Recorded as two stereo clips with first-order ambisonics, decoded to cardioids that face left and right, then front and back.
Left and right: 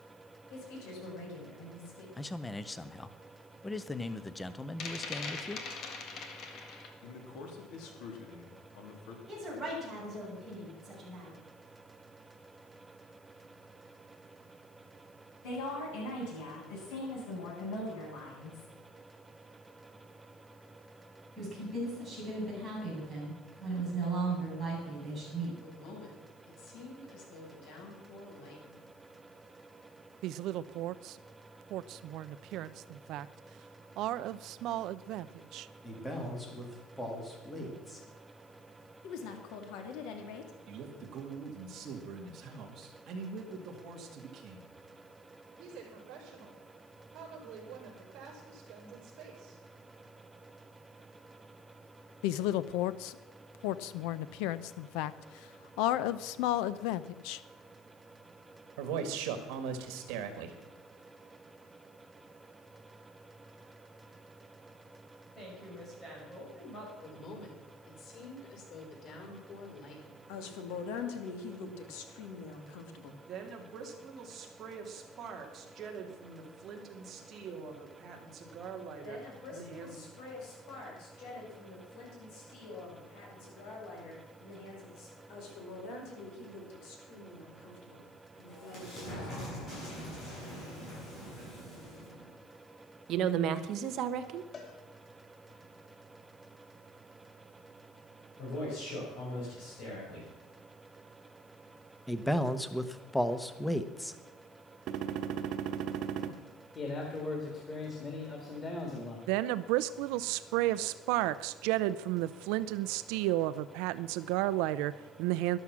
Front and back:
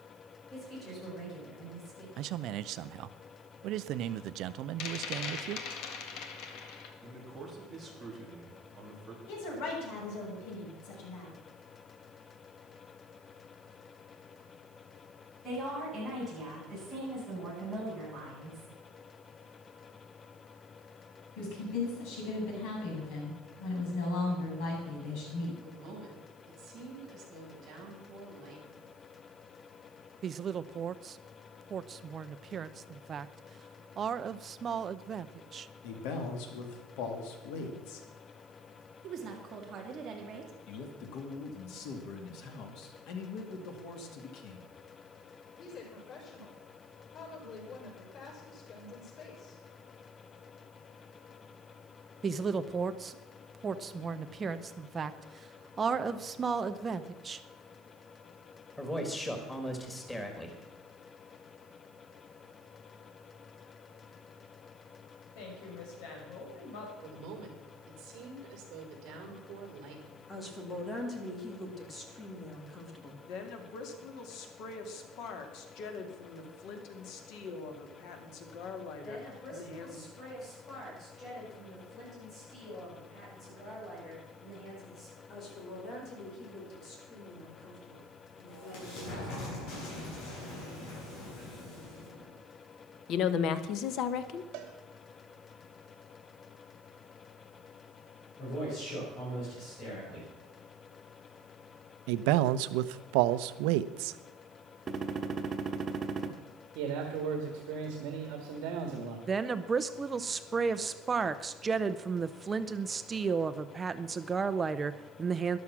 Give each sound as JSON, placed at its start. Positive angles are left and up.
{"t": 0.5, "sound": "a woman speaking", "azimuth_deg": 70, "distance_m": 6.5}
{"t": 2.2, "sound": "a man speaking", "azimuth_deg": 170, "distance_m": 0.6}
{"t": 4.8, "sound": "a rattle", "azimuth_deg": 35, "distance_m": 1.8}
{"t": 7.0, "sound": "a man speaking", "azimuth_deg": 100, "distance_m": 3.5}
{"t": 9.3, "sound": "a woman speaking", "azimuth_deg": 0, "distance_m": 7.0}
{"t": 15.4, "sound": "a woman speaking", "azimuth_deg": 90, "distance_m": 9.0}
{"t": 21.4, "sound": "a woman speaking", "azimuth_deg": 0, "distance_m": 8.0}
{"t": 25.6, "sound": "a woman speaking", "azimuth_deg": 105, "distance_m": 7.5}
{"t": 30.2, "sound": "a man speaking", "azimuth_deg": -120, "distance_m": 0.5}
{"t": 35.8, "sound": "a man speaking", "azimuth_deg": 5, "distance_m": 2.5}
{"t": 39.0, "sound": "a woman speaking", "azimuth_deg": 120, "distance_m": 2.0}
{"t": 40.7, "sound": "a man speaking", "azimuth_deg": -30, "distance_m": 2.5}
{"t": 45.6, "sound": "a woman speaking", "azimuth_deg": -45, "distance_m": 5.0}
{"t": 52.2, "sound": "a man speaking", "azimuth_deg": 105, "distance_m": 0.6}
{"t": 58.8, "sound": "a man speaking", "azimuth_deg": -80, "distance_m": 1.7}
{"t": 65.3, "sound": "a woman speaking", "azimuth_deg": 10, "distance_m": 5.5}
{"t": 67.0, "sound": "a woman speaking", "azimuth_deg": 135, "distance_m": 5.5}
{"t": 70.3, "sound": "a woman speaking", "azimuth_deg": 75, "distance_m": 2.5}
{"t": 73.3, "sound": "a woman speaking", "azimuth_deg": -25, "distance_m": 2.5}
{"t": 79.0, "sound": "a woman speaking", "azimuth_deg": 60, "distance_m": 8.0}
{"t": 85.3, "sound": "a woman speaking", "azimuth_deg": 50, "distance_m": 4.5}
{"t": 88.5, "sound": "an explosion", "azimuth_deg": 30, "distance_m": 7.5}
{"t": 93.1, "sound": "a woman speaking", "azimuth_deg": -45, "distance_m": 1.0}
{"t": 94.5, "sound": "a cowbell", "azimuth_deg": 150, "distance_m": 3.0}
{"t": 98.4, "sound": "a man speaking", "azimuth_deg": 55, "distance_m": 7.0}
{"t": 102.1, "sound": "a man speaking", "azimuth_deg": 180, "distance_m": 0.8}
{"t": 104.9, "sound": "a gunshot", "azimuth_deg": -115, "distance_m": 1.2}
{"t": 106.8, "sound": "a man speaking", "azimuth_deg": 160, "distance_m": 2.0}
{"t": 109.3, "sound": "a woman speaking", "azimuth_deg": -105, "distance_m": 0.5}